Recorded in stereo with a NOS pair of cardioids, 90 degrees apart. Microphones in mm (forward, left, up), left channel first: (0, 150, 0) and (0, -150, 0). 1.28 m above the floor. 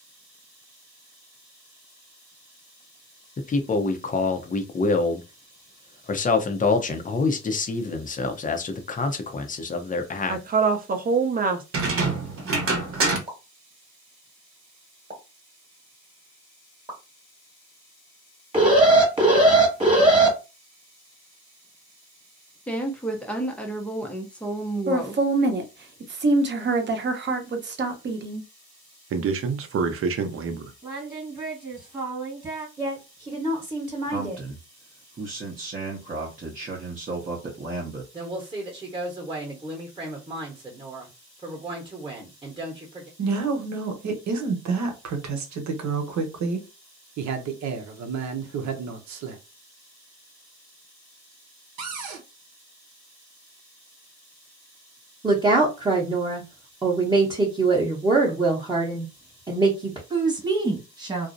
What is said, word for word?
The people we've called weak-willed or self-indulgent always deceive themselves as to the consequences of their act. I cut off the whole mouth. Stamped with unutterable and solemn woe. For a full minute, it seemed to her that her heart would stop beating. Conditions for efficient labor. London Bridge is falling down. Yet he did not seem to mind Compton, it. Who since Sancroft had shut himself up at Lambeth. Then we'll see that she goes away in a gloomy frame of mind, said Nora. For we're going to win, and don't you forget... No, no, it isn't that, protested the girl quickly. He had the air of a man who had not slept. Look out, cried Nora, or we may take you at your word, Will Hardin, and make you... Who's me? Shout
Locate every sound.
3.4 s a man speaking: 25° left, 0.5 m
10.3 s a woman speaking: 30° right, 0.6 m
11.7 s a rattle: 45° right, 0.9 m
13.3 s a pop: 20° right, 1.2 m
18.5 s an alarm: 20° right, 1.4 m
22.7 s a woman speaking: 5° left, 0.5 m
24.9 s a woman speaking: 35° right, 0.8 m
29.1 s a man speaking: 50° right, 0.6 m
30.8 s singing: 15° right, 1.4 m
32.8 s a woman speaking: 15° right, 1.1 m
34.1 s a man speaking: 30° right, 0.7 m
38.1 s a woman speaking: 20° right, 1.0 m
43.2 s a woman speaking: 70° right, 0.9 m
47.2 s a man speaking: 70° right, 0.8 m
51.8 s a cupboard door: 65° right, 0.9 m
55.2 s a woman speaking: 15° right, 0.9 m
60.1 s a woman speaking: 15° right, 1.4 m